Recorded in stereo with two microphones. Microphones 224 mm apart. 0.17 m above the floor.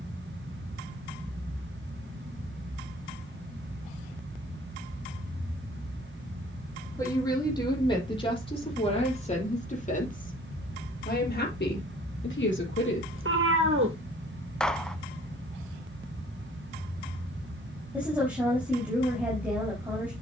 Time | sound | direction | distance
7.0 | a woman speaking | 15° left (ahead or behind) | 5 m
13.1 | a cat meowing | 65° right (ahead or behind) | 1.8 m
14.6 | a gunshot | 5° left (ahead or behind) | 0.8 m
17.9 | a woman speaking | 5° right (ahead or behind) | 5 m